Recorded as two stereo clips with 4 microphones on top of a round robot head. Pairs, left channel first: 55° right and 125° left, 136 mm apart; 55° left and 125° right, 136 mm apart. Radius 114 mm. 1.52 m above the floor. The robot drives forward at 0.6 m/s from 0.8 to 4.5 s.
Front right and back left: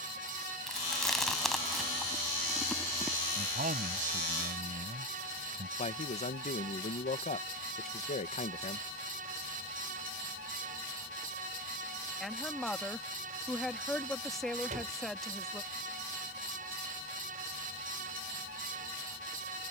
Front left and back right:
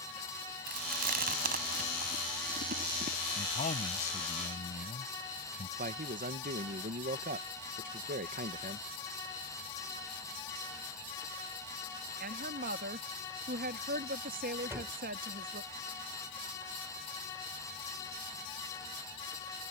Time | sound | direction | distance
0.7 | chewing | 145° right | ?
3.4 | a man speaking | 90° left | ?
5.8 | a man speaking | 95° right | ?
12.2 | a woman speaking | 145° right | ?
14.6 | a door slam | 160° left | ?